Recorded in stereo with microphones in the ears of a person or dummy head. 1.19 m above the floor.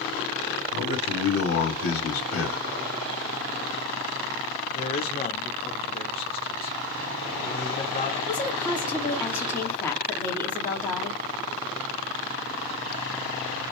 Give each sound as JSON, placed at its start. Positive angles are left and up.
{"t": 0.7, "sound": "a man speaking", "side_deg": 55, "distance_m": 1.7}
{"t": 4.8, "sound": "a man speaking", "side_deg": 25, "distance_m": 0.7}
{"t": 8.3, "sound": "a woman speaking", "side_deg": 15, "distance_m": 1.4}